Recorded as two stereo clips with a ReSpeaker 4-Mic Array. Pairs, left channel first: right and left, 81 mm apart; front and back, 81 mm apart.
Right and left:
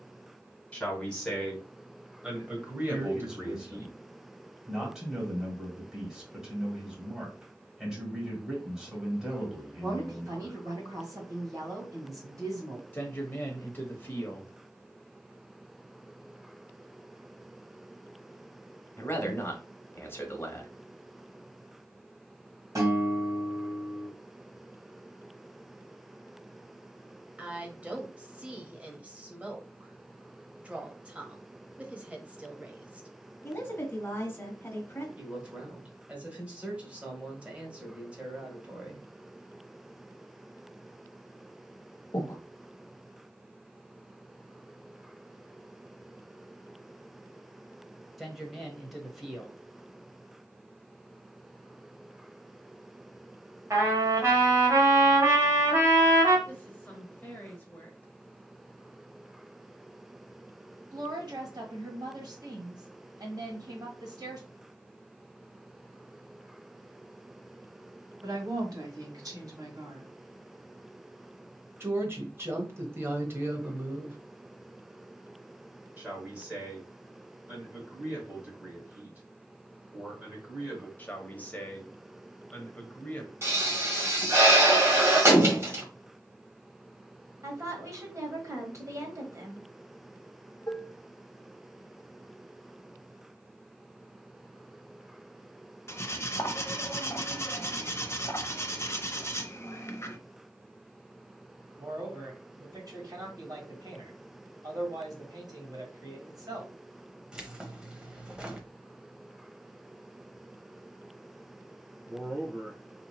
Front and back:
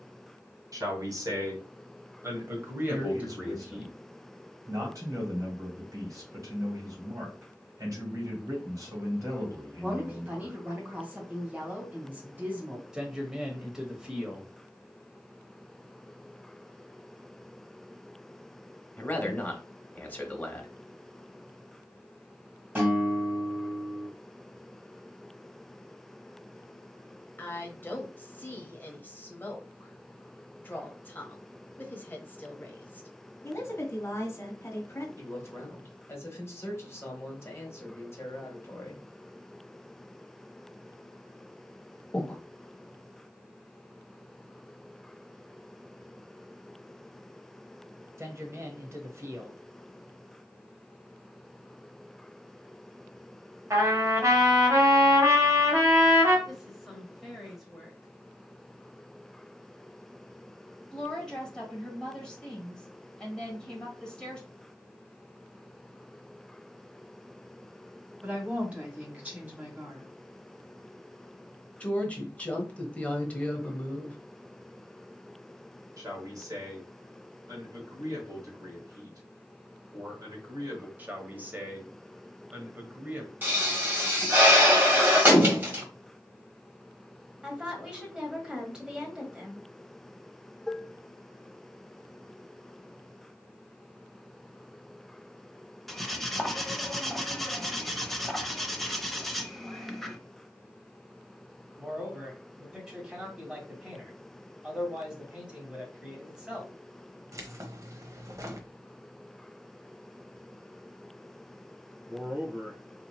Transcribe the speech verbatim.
shall we say, an agreeable degree of heat. Not to know the number of the beast, but to know his mark, and to read it written so indelibly. Won't it be funny to run across something yellow in this dismal... Send your men into the field. I'd rather not, answered the lad. I don't see any smoke, drawled Tom, with his head still raised. Elizabeth Eliza had a print. He looked round, as if in search of someone to answer the interrogatory. Send your men into the field. This is some fairy's work. Flora dressed up in her mother's things and then came up the stairs. But I won't, I think, change my garb. George, you jumped at the idea of a move. Shall we say, an agreeable degree of heat, or an agreeable, shall we say, an agreeable... I thought we should never come to the end of them. Moreover, the picture cannot be like the painter, otherwise the painting would have created itself. Moreover,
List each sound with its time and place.
0.7 s a man speaking: 160° right, 2.0 m; by 3.9 s 105° left, 1.7 m
2.9 s a man speaking: 175° left, 1.9 m
9.8 s a woman speaking: 115° left, 2 m
12.9 s a man speaking: 105° right, 1.0 m
19.0 s a man speaking: 55° right, 1.2 m
22.8 s a guitar: 120° left, 2 m
27.4 s a woman speaking: 35° left, 1.0 m
33.4 s a woman speaking: 40° right, 1.5 m
35.2 s a man speaking: 25° left, 1.6 m
42.1 s breathing: 65° right, 0.8 m
48.2 s a man speaking: straight behind, 1.1 m
53.7 s a trumpet: 135° left, 1.7 m
56.5 s a woman speaking: 95° right, 1.5 m
60.9 s a woman speaking: 80° left, 1.9 m
68.2 s a woman speaking: 110° left, 1.7 m
71.8 s a woman speaking: 60° left, 1.1 m
76.0 s a man speaking: 155° left, 1.7 m
81.0 s a man speaking: 135° right, 1.1 m
83.4 s a pop: 125° left, 1.8 m
87.4 s a woman speaking: 105° left, 1.6 m
90.7 s dishes clattering: 75° right, 0.8 m
95.9 s cutlery clinking: 85° right, 0.6 m
101.8 s a man speaking: 105° left, 2 m
107.3 s keys jangling: 165° left, 0.8 m
112.1 s a man speaking: 115° left, 1.2 m